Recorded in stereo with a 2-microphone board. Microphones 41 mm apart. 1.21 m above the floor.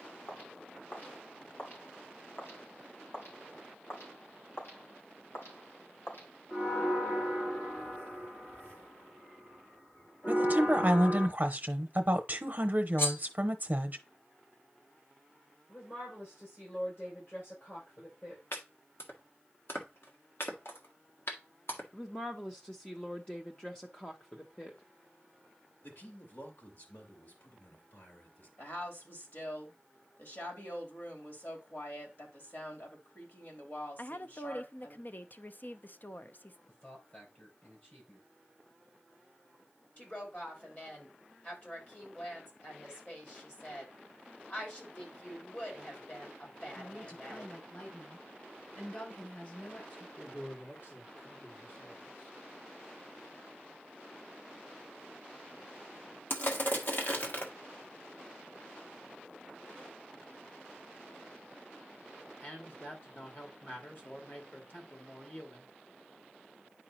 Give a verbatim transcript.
With the timber island in question about two hundred yards from its edge, it was marvelous to see Lord David dress a cock for the pit. It was marvelous to see Lord David dress a cock for the pit. The King of Lachlan's mother was putting on a fire at this. The house was still. The shabby old room was so quiet that the sound of a creaking in the walls I had authority from the committee to receive the stores. He's the thought factor in achievement. She broke off, and then, after a keen glance at his face, she said, I should think you would have been a bad man. I need to play like lightning, and Duncan has no extra. You're doing an excellent company yourself. And that did not help matters or make her temper more yielding.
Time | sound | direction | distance
0.3 | footsteps | 60° left (ahead or behind) | 5 m
6.5 | a bell | 85° left | 4.5 m
10.3 | a woman speaking | 40° right (ahead or behind) | 0.9 m
13.0 | cutlery clinking | 60° left (ahead or behind) | 1.6 m
15.7 | a woman speaking | 55° left (ahead or behind) | 6 m
18.5 | chopping | 70° left (ahead or behind) | 1.6 m
21.9 | a woman speaking | 25° left (ahead or behind) | 0.7 m
25.8 | a man speaking | 60° left (ahead or behind) | 3 m
28.6 | a woman speaking | 55° left (ahead or behind) | 3 m
34.0 | a woman speaking | 50° left (ahead or behind) | 0.6 m
36.7 | a man speaking | 45° left (ahead or behind) | 7.5 m
40.0 | a woman speaking | 45° left (ahead or behind) | 3.5 m
46.7 | a woman speaking | 30° left (ahead or behind) | 6 m
50.2 | a man speaking | 65° left (ahead or behind) | 2.5 m
56.3 | crushing | 55° left (ahead or behind) | 1.4 m
62.4 | a man speaking | 45° left (ahead or behind) | 2 m